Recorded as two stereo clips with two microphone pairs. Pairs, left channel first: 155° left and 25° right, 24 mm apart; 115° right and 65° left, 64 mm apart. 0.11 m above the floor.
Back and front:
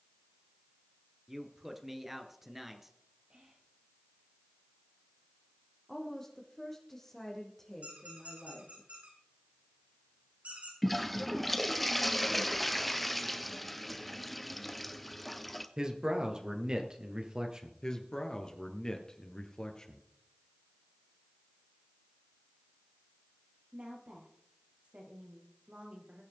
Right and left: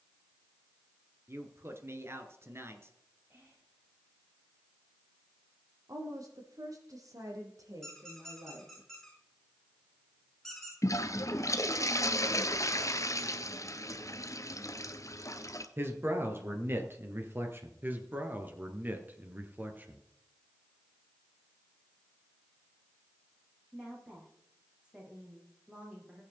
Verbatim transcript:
You put me out tonight. Almost the first decided taste in my life. His brows were knit in reflection. His brows were knit in reflection. Now, Beth, said Amy, longing for her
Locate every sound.
1.3 s a man speaking: 60° left, 1.9 m
3.3 s whispering: 20° left, 9 m
5.9 s a woman speaking: 85° left, 4.5 m
7.8 s a squeak: 25° right, 8.5 m
10.8 s a toilet flushing: 120° right, 1.1 m
15.8 s a man speaking: 30° left, 2.5 m
17.8 s a man speaking: 120° left, 2.5 m
23.7 s a woman speaking: 5° right, 6 m